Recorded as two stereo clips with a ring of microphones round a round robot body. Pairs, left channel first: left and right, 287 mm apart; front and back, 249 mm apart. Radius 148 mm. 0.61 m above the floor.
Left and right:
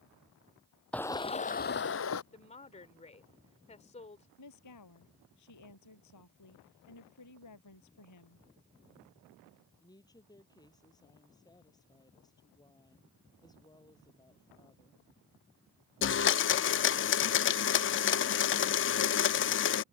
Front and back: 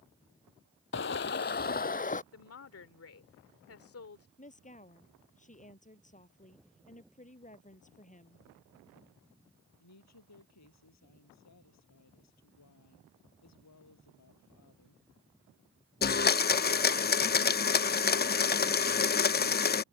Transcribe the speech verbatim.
The modern Wraith has sold... Miss Gower, she answered softly, in a pretty reverence for him. In each of their cases I am satisfied as to why, as well as about father.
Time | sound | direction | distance
0.9 | footsteps | 5° left | ?
2.3 | a woman speaking | 25° left | ?
4.4 | a woman speaking | 60° left | ?
9.8 | a woman speaking | 10° left | ?
16.0 | a blender | 45° left | ?